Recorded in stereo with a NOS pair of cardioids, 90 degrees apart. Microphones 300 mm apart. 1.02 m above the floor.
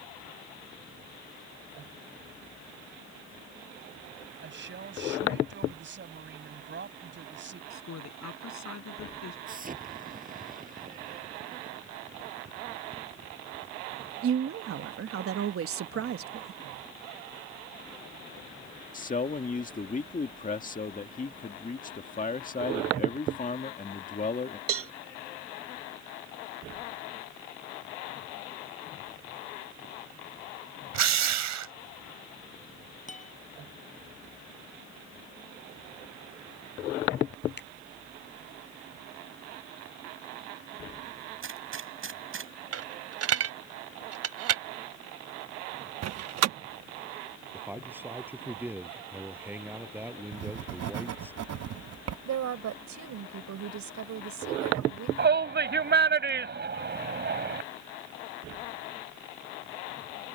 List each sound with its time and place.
4.4 s a woman speaking: 40° right
7.7 s a woman speaking: 60° left
9.5 s an explosion: 25° right
14.2 s a woman speaking: 50° right
18.9 s a man speaking: 25° left
24.7 s a cowbell: 50° right
30.9 s a drill: 65° right
33.1 s a guitar: 25° left
37.6 s a finger snap: 35° left
41.4 s a gunshot: 45° right
42.7 s a dropped coin: 55° right
46.0 s a door slam: 60° right
47.5 s a man speaking: 5° right
50.3 s writing: 55° right
52.2 s a woman speaking: 65° right
55.2 s a shout: 35° right